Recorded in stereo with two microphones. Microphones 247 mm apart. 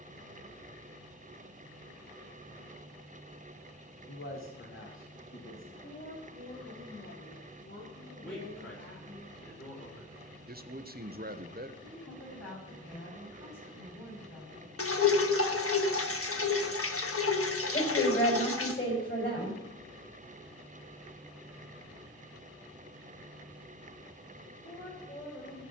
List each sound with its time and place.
4.1 s a man speaking: 55° left (ahead or behind), 1.6 m
5.8 s a woman speaking: 50° left (ahead or behind), 3 m
8.2 s a man speaking: 50° left (ahead or behind), 3.5 m
10.5 s a man speaking: 40° right (ahead or behind), 0.8 m
11.8 s a woman speaking: 65° left (ahead or behind), 7.5 m
14.8 s dripping: 65° left (ahead or behind), 1.2 m
17.7 s a woman speaking: 45° left (ahead or behind), 6 m
24.6 s a woman speaking: 55° left (ahead or behind), 4 m